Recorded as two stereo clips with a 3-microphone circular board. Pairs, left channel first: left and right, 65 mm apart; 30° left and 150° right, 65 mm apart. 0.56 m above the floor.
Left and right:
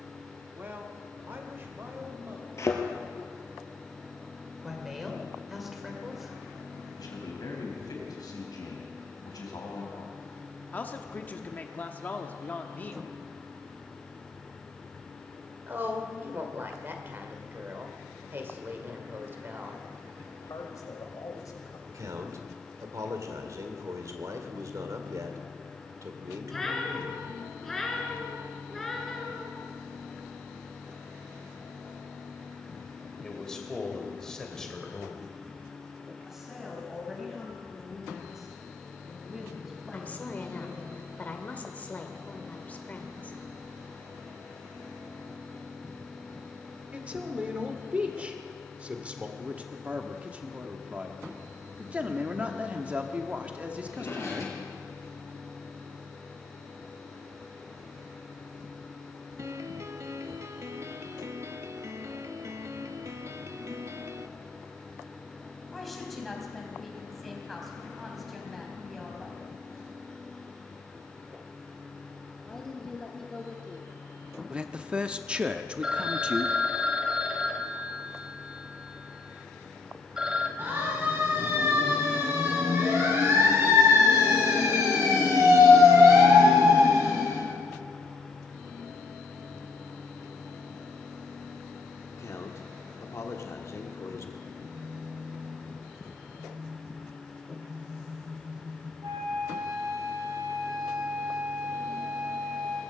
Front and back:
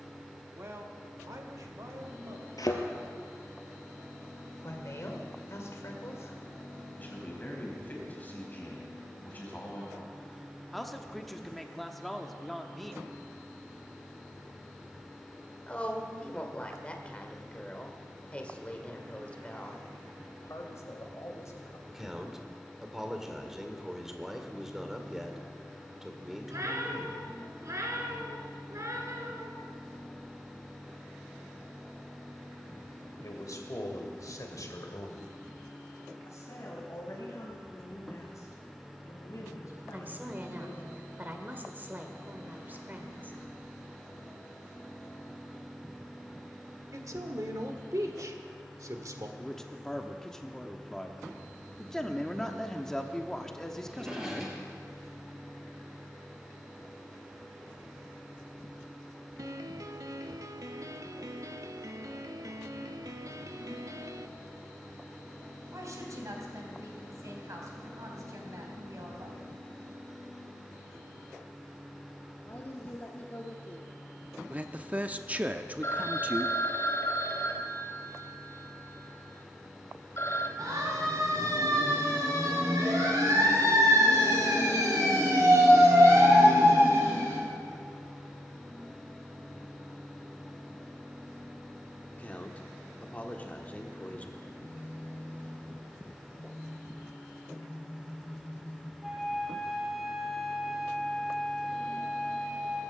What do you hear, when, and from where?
0.6 s a man speaking: 135° right, 1.3 m; by 2.5 s 140° right, 3.5 m
2.6 s a thud: 45° left, 2 m
4.6 s a woman speaking: 5° right, 2 m
7.0 s a man speaking: 90° left, 4 m
10.7 s a man speaking: 115° left, 1.1 m
15.7 s a woman speaking: 40° right, 1.9 m
20.3 s a man speaking: 65° left, 2.5 m
21.9 s a man speaking: 65° right, 1.8 m
26.5 s a cat meowing: 175° left, 2.5 m
33.2 s a man speaking: 10° left, 2.5 m
36.2 s a woman speaking: 5° right, 4.5 m
39.9 s a woman speaking: 155° left, 1.8 m
46.9 s a man speaking: 155° right, 1.5 m
49.4 s a man speaking: 45° right, 1.1 m
53.9 s a drawer: 130° left, 7 m
59.4 s a piano: 130° right, 0.7 m
65.7 s a woman speaking: straight behind, 3.5 m
72.4 s a woman speaking: 15° left, 1.1 m
74.5 s a man speaking: 140° right, 0.6 m
75.8 s a phone ringing: 10° right, 1.6 m
80.6 s a siren: 145° right, 6 m; by 87.4 s 105° right, 6.5 m
92.1 s a man speaking: 85° left, 1.5 m
94.4 s a phone buzzing: 25° right, 1.1 m
99.0 s a flute: 65° right, 2.5 m